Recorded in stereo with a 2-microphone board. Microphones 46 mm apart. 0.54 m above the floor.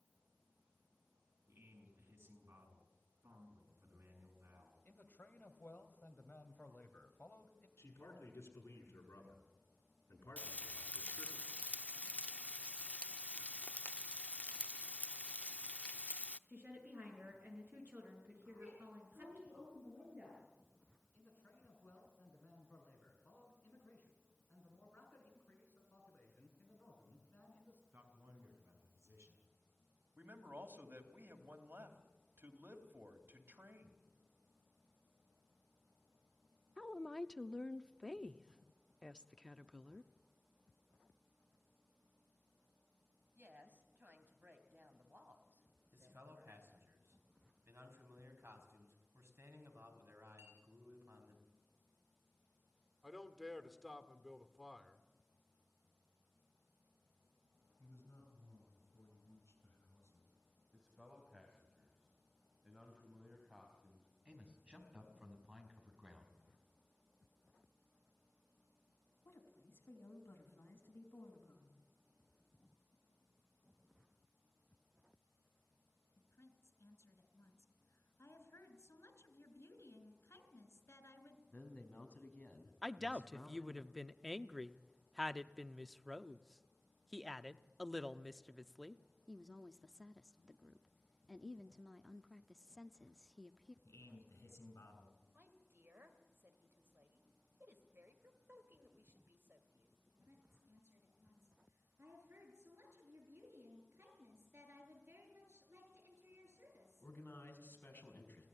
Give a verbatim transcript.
The amy, the hissing bottle, fumbling for the manual valve. In the train of wealth and demand for labor followed... She partly disbelieved her brother, and partly was stricken. She shut it behind her, and the two children could hear her calling, "Somebody open the window!" In the train of wealth and demand for labor followed immigration, and the more rapid increase of population in the northern than in the... Doc wondered about the position. Remember also that we have one left to live for, to train. How am I to learn faith? Asked the caterpillar. Yes, trying to break down the walls. His fellow passengers, in unfamiliar costumes, were standing about with their eyes glued upon them. I don't dare to stop and build a fire. He was not long before he reached the house. His fellow passengers, in unfamiliar costumes. Amos jumped up from the pine-covered ground. What a place for young butterflies to be born upon. The prince answered at once, "I have heard so much of your beauty and kindness that I would..." Then they melted again. "I doubt if you would have been angry had it been Miss Rose," he added, a little mischievously. He was always the saddest of the group, and even to my unpracticed senses, he appeared... Amy, the hissing bottle. "My dear," said he to his lady, "it is very provoking that we should be so few." The prince answered at once, "I have heard so much of your beauty and kindness that I would very much like to enter your service." Organize a special entrance.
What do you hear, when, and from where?
1.5 s a man speaking: 70° right (ahead or behind), 5.5 m
4.8 s a man speaking: 40° left (ahead or behind), 2.5 m
7.8 s a man speaking: 65° left (ahead or behind), 7 m
10.4 s frying: 30° left (ahead or behind), 0.5 m
16.5 s a woman speaking: 50° right (ahead or behind), 6.5 m
18.4 s a woman speaking: 45° right (ahead or behind), 9.5 m
21.1 s a man speaking: 40° left (ahead or behind), 6 m
27.9 s a man speaking: 65° right (ahead or behind), 5.5 m
30.2 s a man speaking: 55° right (ahead or behind), 3 m
36.8 s a woman speaking: 20° left (ahead or behind), 0.6 m
43.4 s a woman speaking: 45° right (ahead or behind), 3 m
45.9 s a man speaking: 75° right (ahead or behind), 4.5 m
50.4 s a clink: 75° right (ahead or behind), 8.5 m
53.0 s a man speaking: centre (ahead or behind), 1.6 m
57.8 s a man speaking: 75° left (ahead or behind), 5.5 m
60.7 s a man speaking: 15° right (ahead or behind), 3.5 m
64.2 s a man speaking: 25° right (ahead or behind), 4.5 m
69.2 s a woman speaking: 65° left (ahead or behind), 4.5 m
76.2 s a woman speaking: 75° left (ahead or behind), 3.5 m
81.5 s a man speaking: 30° left (ahead or behind), 3.5 m
82.8 s a woman speaking: 5° right (ahead or behind), 0.6 m
89.3 s a woman speaking: 10° left (ahead or behind), 0.6 m
93.8 s a man speaking: 75° left (ahead or behind), 6 m
95.3 s a woman speaking: 50° right (ahead or behind), 2.5 m
100.1 s a woman speaking: 80° right, 9 m
107.0 s a man speaking: 45° left (ahead or behind), 5.5 m